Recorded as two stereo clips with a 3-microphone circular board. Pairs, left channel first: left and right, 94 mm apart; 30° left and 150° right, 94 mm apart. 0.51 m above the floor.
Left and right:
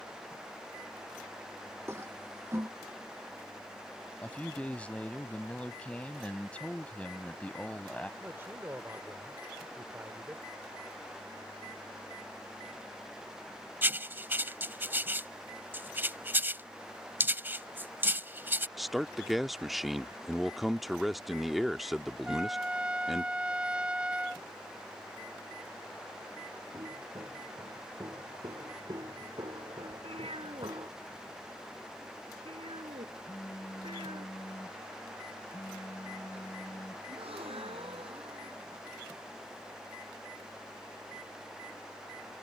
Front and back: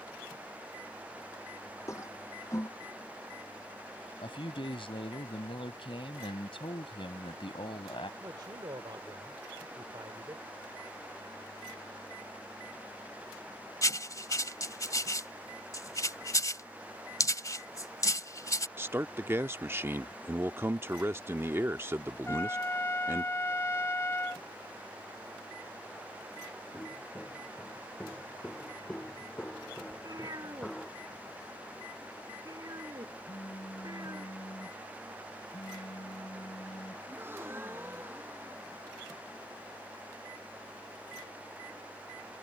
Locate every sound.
1.9 s a toilet flushing: 30° right
4.2 s a man speaking: 15° left
8.2 s a man speaking: 150° right
13.8 s writing: 20° right
18.8 s a man speaking: straight behind
22.3 s a trumpet: 15° right
26.7 s footsteps: 40° right; by 30.9 s 55° right
29.9 s a cat meowing: 100° right
33.3 s a phone buzzing: 35° left
37.1 s a gasp: 85° right